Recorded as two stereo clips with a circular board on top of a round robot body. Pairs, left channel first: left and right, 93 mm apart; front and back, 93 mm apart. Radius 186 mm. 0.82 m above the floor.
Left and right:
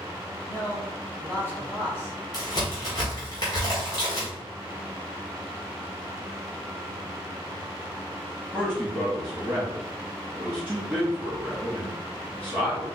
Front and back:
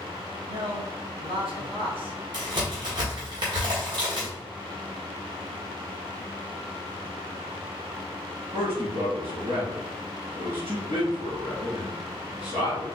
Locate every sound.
0.5 s a man speaking: 160° left, 1.9 m
2.3 s a crack: 140° left, 1.7 m
8.5 s a man speaking: straight behind, 2.0 m